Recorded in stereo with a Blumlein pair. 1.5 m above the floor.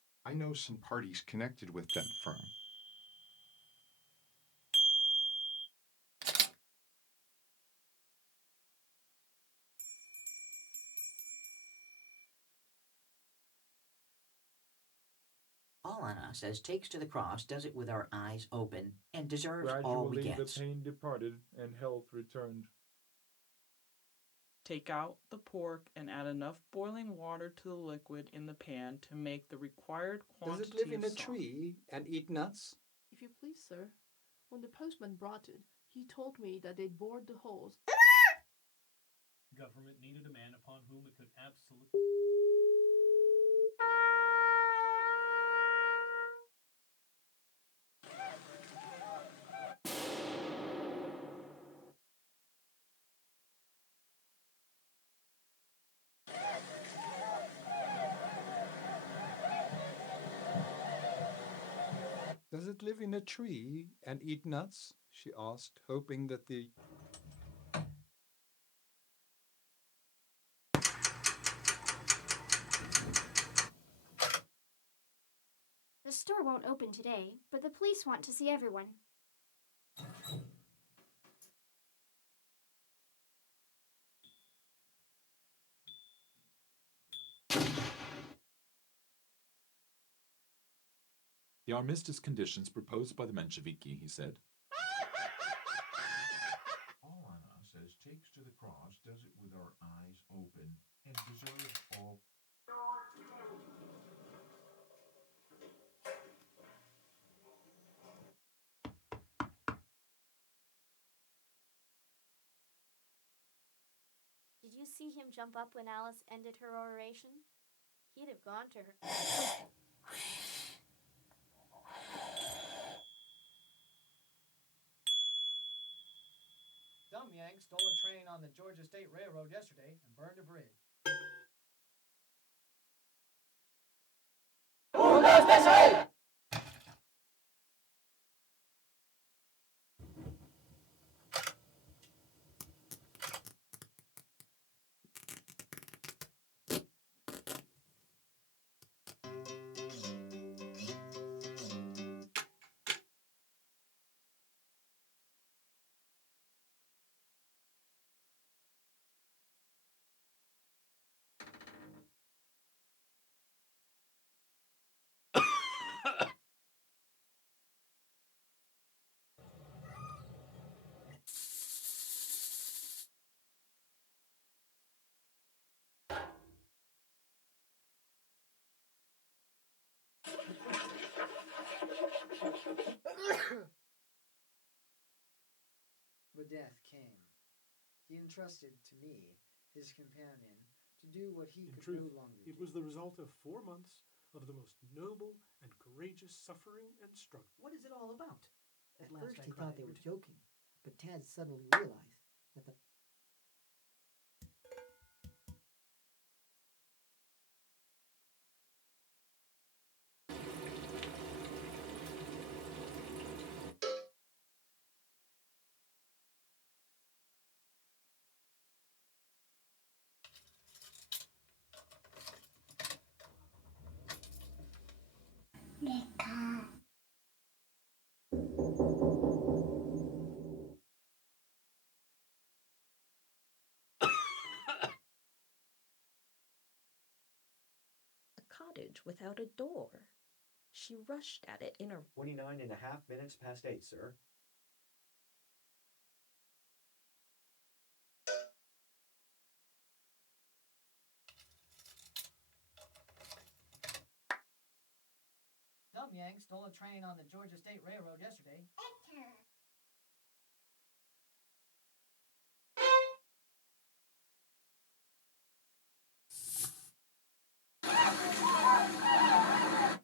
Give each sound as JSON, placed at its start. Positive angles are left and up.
{"t": 0.2, "sound": "a man speaking", "azimuth_deg": 45, "distance_m": 1.3}
{"t": 1.9, "sound": "a chime", "azimuth_deg": -25, "distance_m": 1.5}
{"t": 6.2, "sound": "a camera shutter", "azimuth_deg": -45, "distance_m": 0.9}
{"t": 9.8, "sound": "a bell", "azimuth_deg": -70, "distance_m": 0.7}
{"t": 15.8, "sound": "a man speaking", "azimuth_deg": -30, "distance_m": 1.3}
{"t": 19.6, "sound": "a man speaking", "azimuth_deg": -35, "distance_m": 0.6}
{"t": 24.6, "sound": "a woman speaking", "azimuth_deg": 15, "distance_m": 0.9}
{"t": 30.4, "sound": "a man speaking", "azimuth_deg": -5, "distance_m": 1.1}
{"t": 33.1, "sound": "a woman speaking", "azimuth_deg": 35, "distance_m": 0.6}
{"t": 37.9, "sound": "a baby crying", "azimuth_deg": 20, "distance_m": 1.1}
{"t": 39.5, "sound": "a man speaking", "azimuth_deg": 60, "distance_m": 1.9}
{"t": 41.9, "sound": "an alarm", "azimuth_deg": 60, "distance_m": 0.9}
{"t": 43.8, "sound": "a trumpet", "azimuth_deg": 60, "distance_m": 0.8}
{"t": 48.0, "sound": "a bird", "azimuth_deg": 55, "distance_m": 0.7}
{"t": 49.8, "sound": "an explosion", "azimuth_deg": -5, "distance_m": 0.6}
{"t": 56.3, "sound": "a bird", "azimuth_deg": 65, "distance_m": 1.0}
{"t": 62.5, "sound": "a man speaking", "azimuth_deg": 20, "distance_m": 0.5}
{"t": 66.8, "sound": "a sliding door", "azimuth_deg": 60, "distance_m": 1.7}
{"t": 70.7, "sound": "ticking", "azimuth_deg": 0, "distance_m": 0.5}
{"t": 72.8, "sound": "a camera shutter", "azimuth_deg": 65, "distance_m": 1.9}
{"t": 76.0, "sound": "a woman speaking", "azimuth_deg": 65, "distance_m": 0.5}
{"t": 80.0, "sound": "dripping", "azimuth_deg": 70, "distance_m": 2.0}
{"t": 84.2, "sound": "a bell", "azimuth_deg": 60, "distance_m": 2.0}
{"t": 87.5, "sound": "an explosion", "azimuth_deg": 10, "distance_m": 0.9}
{"t": 91.7, "sound": "a man speaking", "azimuth_deg": -40, "distance_m": 0.7}
{"t": 94.7, "sound": "laughter", "azimuth_deg": -30, "distance_m": 0.8}
{"t": 97.0, "sound": "a man speaking", "azimuth_deg": 70, "distance_m": 2.0}
{"t": 101.1, "sound": "crushing", "azimuth_deg": 65, "distance_m": 2.0}
{"t": 102.7, "sound": "a sliding door", "azimuth_deg": 55, "distance_m": 1.0}
{"t": 108.8, "sound": "knocking", "azimuth_deg": 5, "distance_m": 1.0}
{"t": 114.6, "sound": "a woman speaking", "azimuth_deg": -50, "distance_m": 0.7}
{"t": 119.0, "sound": "breathing", "azimuth_deg": 15, "distance_m": 1.3}
{"t": 122.4, "sound": "a chime", "azimuth_deg": -30, "distance_m": 1.7}
{"t": 127.1, "sound": "a man speaking", "azimuth_deg": -30, "distance_m": 1.6}
{"t": 131.1, "sound": "a piano", "azimuth_deg": 55, "distance_m": 1.4}
{"t": 134.9, "sound": "a shout", "azimuth_deg": -30, "distance_m": 1.1}
{"t": 136.5, "sound": "a splash", "azimuth_deg": -25, "distance_m": 1.5}
{"t": 140.0, "sound": "a camera shutter", "azimuth_deg": -35, "distance_m": 1.5}
{"t": 142.6, "sound": "tearing paper", "azimuth_deg": 15, "distance_m": 0.7}
{"t": 149.2, "sound": "a guitar", "azimuth_deg": 35, "distance_m": 1.3}
{"t": 152.3, "sound": "a camera shutter", "azimuth_deg": -40, "distance_m": 0.9}
{"t": 161.4, "sound": "a cupboard door", "azimuth_deg": 65, "distance_m": 1.9}
{"t": 165.3, "sound": "a cough", "azimuth_deg": 5, "distance_m": 0.8}
{"t": 169.4, "sound": "a squeak", "azimuth_deg": 30, "distance_m": 1.3}
{"t": 171.3, "sound": "a rattle", "azimuth_deg": 45, "distance_m": 0.9}
{"t": 176.1, "sound": "knocking", "azimuth_deg": -35, "distance_m": 1.1}
{"t": 180.2, "sound": "dishes clattering", "azimuth_deg": 65, "distance_m": 1.4}
{"t": 183.1, "sound": "a sneeze", "azimuth_deg": -35, "distance_m": 0.9}
{"t": 186.3, "sound": "a man speaking", "azimuth_deg": 60, "distance_m": 1.2}
{"t": 191.7, "sound": "a man speaking", "azimuth_deg": 15, "distance_m": 1.1}
{"t": 197.6, "sound": "a man speaking", "azimuth_deg": 50, "distance_m": 1.4}
{"t": 199.0, "sound": "a man speaking", "azimuth_deg": -50, "distance_m": 0.9}
{"t": 201.7, "sound": "a clap", "azimuth_deg": -5, "distance_m": 1.0}
{"t": 204.4, "sound": "dishes clattering", "azimuth_deg": -15, "distance_m": 1.4}
{"t": 210.3, "sound": "frying", "azimuth_deg": -40, "distance_m": 1.1}
{"t": 213.8, "sound": "a cowbell", "azimuth_deg": -35, "distance_m": 0.7}
{"t": 220.2, "sound": "keys jangling", "azimuth_deg": 55, "distance_m": 1.6}
{"t": 225.5, "sound": "a child speaking", "azimuth_deg": -20, "distance_m": 0.8}
{"t": 228.3, "sound": "knocking", "azimuth_deg": -30, "distance_m": 1.0}
{"t": 234.0, "sound": "a cough", "azimuth_deg": 45, "distance_m": 1.3}
{"t": 238.4, "sound": "a woman speaking", "azimuth_deg": 20, "distance_m": 0.7}
{"t": 242.2, "sound": "a man speaking", "azimuth_deg": 70, "distance_m": 1.7}
{"t": 248.3, "sound": "a cowbell", "azimuth_deg": 60, "distance_m": 1.1}
{"t": 251.3, "sound": "keys jangling", "azimuth_deg": -30, "distance_m": 1.6}
{"t": 254.3, "sound": "a clap", "azimuth_deg": -5, "distance_m": 0.7}
{"t": 255.9, "sound": "a man speaking", "azimuth_deg": 70, "distance_m": 2.5}
{"t": 258.8, "sound": "a child speaking", "azimuth_deg": 65, "distance_m": 2.0}
{"t": 262.8, "sound": "a violin", "azimuth_deg": -60, "distance_m": 0.6}
{"t": 266.3, "sound": "a whoosh", "azimuth_deg": 35, "distance_m": 1.2}
{"t": 267.8, "sound": "a bird", "azimuth_deg": 70, "distance_m": 1.5}